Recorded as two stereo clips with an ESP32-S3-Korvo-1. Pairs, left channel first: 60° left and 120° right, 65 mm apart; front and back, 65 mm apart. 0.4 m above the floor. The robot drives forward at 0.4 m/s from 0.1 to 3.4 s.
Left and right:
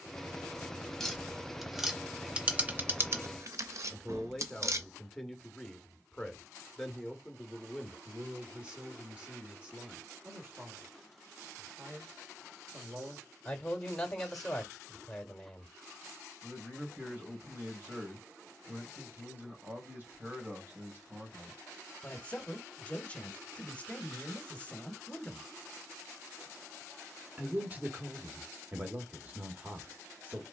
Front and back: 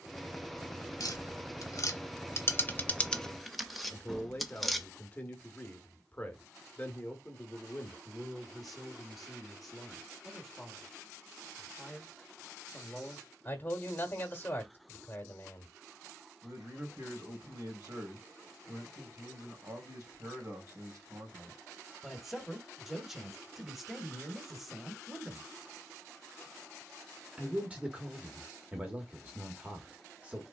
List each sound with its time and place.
1.0 s tapping: 25° right, 1.1 m; by 4.9 s 90° right, 0.5 m
3.9 s a man speaking: 15° right, 0.8 m
8.1 s a man speaking: 90° right, 0.8 m
10.2 s a man speaking: 95° right, 0.9 m
13.4 s a man speaking: 15° right, 1.2 m
16.4 s a man speaking: 170° right, 2 m
22.0 s a man speaking: 95° left, 0.8 m
27.4 s a man speaking: 140° right, 0.8 m